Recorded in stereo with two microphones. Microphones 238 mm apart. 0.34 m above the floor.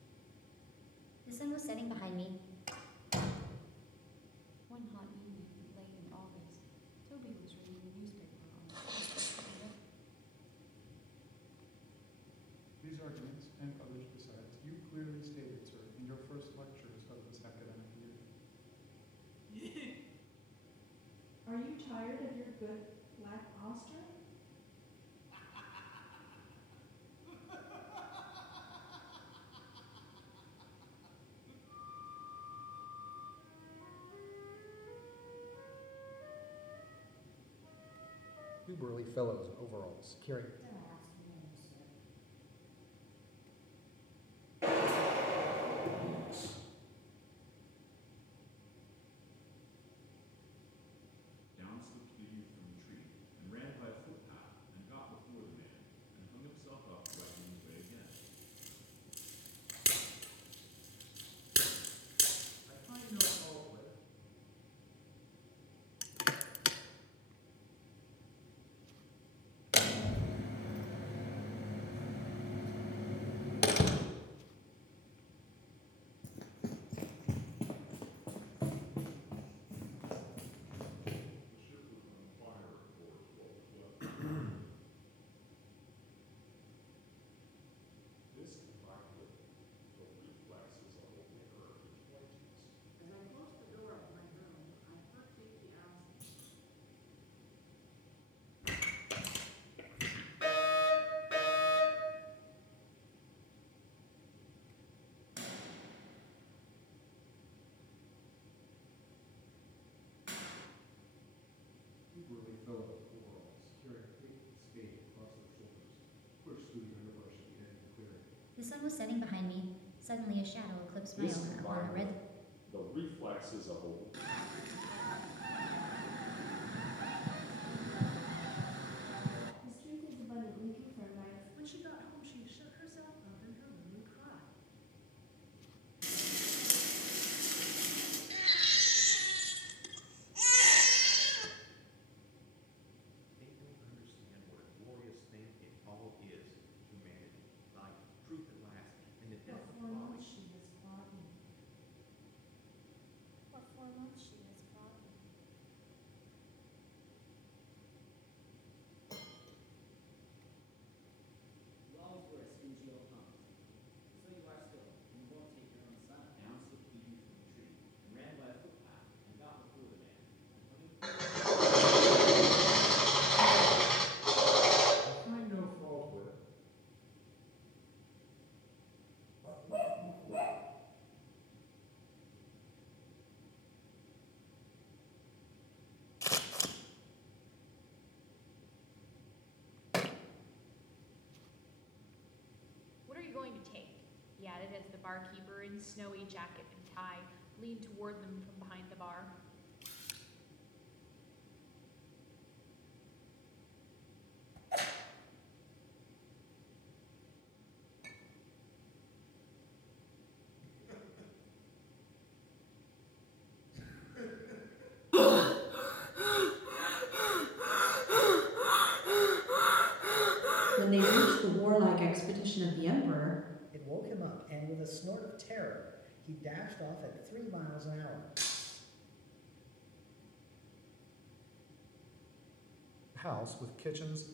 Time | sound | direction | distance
1.3 | a woman speaking | 55° left (ahead or behind) | 1.8 m
2.7 | a door slam | 40° right (ahead or behind) | 1.7 m
4.7 | a woman speaking | 25° left (ahead or behind) | 1.8 m
8.7 | a sneeze | 20° right (ahead or behind) | 1.4 m
12.8 | a man speaking | 40° left (ahead or behind) | 2.5 m
19.5 | a giggle | centre (ahead or behind) | 2 m
21.5 | a woman speaking | centre (ahead or behind) | 6.5 m
25.3 | laughter | 25° left (ahead or behind) | 3 m
31.6 | a flute | 50° left (ahead or behind) | 4 m
33.4 | a flute | 15° left (ahead or behind) | 4.5 m
38.7 | a man speaking | 20° left (ahead or behind) | 1.0 m
40.6 | a woman speaking | 40° left (ahead or behind) | 3 m
44.6 | a drill | 10° right (ahead or behind) | 4 m
51.6 | a man speaking | 60° left (ahead or behind) | 2.5 m
57.0 | a pop | 75° right (ahead or behind) | 3.5 m
62.7 | a man speaking | 5° left (ahead or behind) | 3.5 m
66.0 | crushing | 70° left (ahead or behind) | 0.5 m
69.7 | a door slam | 45° left (ahead or behind) | 1.2 m
76.2 | running footsteps | 55° left (ahead or behind) | 0.9 m
81.5 | a man speaking | 40° left (ahead or behind) | 6 m
84.0 | throat clearing | 50° left (ahead or behind) | 2.5 m
88.3 | a man speaking | 20° left (ahead or behind) | 5 m
93.0 | a woman speaking | 60° left (ahead or behind) | 4 m
96.2 | a clunk | 15° left (ahead or behind) | 5.5 m
98.6 | a pop | 80° left | 1.7 m
100.4 | a fire alarm | 60° left (ahead or behind) | 5 m
105.4 | a pop | 55° right (ahead or behind) | 1.2 m
112.1 | a man speaking | 5° left (ahead or behind) | 3 m
118.6 | a woman speaking | 55° right (ahead or behind) | 1.6 m
121.2 | a man speaking | 25° left (ahead or behind) | 6 m
124.1 | a bird | 55° right (ahead or behind) | 0.7 m
129.6 | a woman speaking | centre (ahead or behind) | 2.5 m
131.6 | a woman speaking | 55° right (ahead or behind) | 2 m
136.0 | frying | 65° left (ahead or behind) | 2 m
138.3 | a baby crying | 30° right (ahead or behind) | 1.3 m
143.4 | a man speaking | 5° left (ahead or behind) | 4.5 m
149.5 | a woman speaking | 35° left (ahead or behind) | 7 m
153.5 | a woman speaking | 30° right (ahead or behind) | 1.6 m
159.1 | a bell | 15° left (ahead or behind) | 2.5 m
161.9 | a man speaking | 10° right (ahead or behind) | 5 m
166.4 | a man speaking | 5° right (ahead or behind) | 6 m
171.0 | a drill | 5° left (ahead or behind) | 2 m
175.0 | a man speaking | 45° left (ahead or behind) | 4.5 m
179.4 | a dog barking | 20° left (ahead or behind) | 4.5 m
186.2 | scissors | 15° left (ahead or behind) | 0.7 m
189.9 | a thud | centre (ahead or behind) | 0.6 m
193.1 | a woman speaking | 5° left (ahead or behind) | 1.5 m
199.8 | a camera shutter | 30° left (ahead or behind) | 1.0 m
204.6 | a crack | 45° right (ahead or behind) | 1.0 m
208.0 | a clink | 45° right (ahead or behind) | 1.1 m
210.6 | laughter | 70° left (ahead or behind) | 5.5 m
215.1 | breathing | 10° left (ahead or behind) | 0.7 m
220.8 | a woman speaking | 20° right (ahead or behind) | 4 m
223.7 | a man speaking | 40° right (ahead or behind) | 1.9 m
228.4 | breaking glass | 65° right (ahead or behind) | 1.6 m
233.2 | a man speaking | 10° right (ahead or behind) | 1.3 m